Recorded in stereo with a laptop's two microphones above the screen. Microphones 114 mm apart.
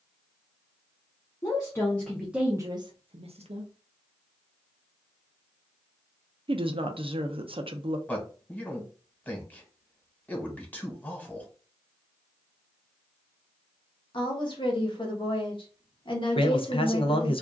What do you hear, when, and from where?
1.4 s a woman speaking: 30° left (ahead or behind), 0.8 m; by 3.7 s 75° right (ahead or behind), 0.8 m
6.5 s a woman speaking: 50° right (ahead or behind), 0.6 m
8.1 s a man speaking: 15° left (ahead or behind), 1.4 m
14.1 s a woman speaking: 45° left (ahead or behind), 1.0 m
16.4 s a man speaking: 55° left (ahead or behind), 0.6 m